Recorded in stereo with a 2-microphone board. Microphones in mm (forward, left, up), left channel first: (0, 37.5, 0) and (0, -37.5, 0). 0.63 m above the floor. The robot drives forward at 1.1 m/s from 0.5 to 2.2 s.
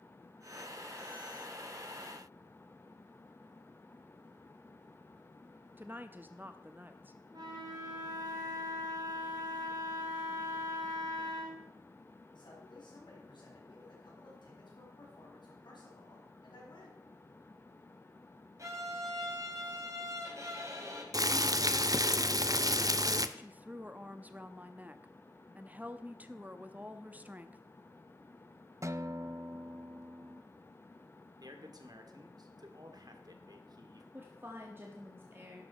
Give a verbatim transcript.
Tonight is not the night. Suddenly somebody presented me with a couple of tickets for a performance at Parsifal, and I went. She threw her arms round my neck and held me to her with all her strength. Dear Good Samaritans, to all have it, may he. With fine gentleman's air.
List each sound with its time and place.
5.8 s a woman speaking: 25° right (ahead or behind), 0.7 m
7.3 s a flute: 65° right (ahead or behind), 2.5 m
12.3 s a man speaking: 80° left, 5 m
18.6 s a violin: 45° right (ahead or behind), 2.5 m
21.1 s boiling: 55° right (ahead or behind), 0.6 m
23.4 s a woman speaking: 20° right (ahead or behind), 0.7 m
28.8 s a guitar: 40° right (ahead or behind), 0.6 m
31.4 s a man speaking: 60° right (ahead or behind), 1.6 m
34.1 s a woman speaking: 30° right (ahead or behind), 1.3 m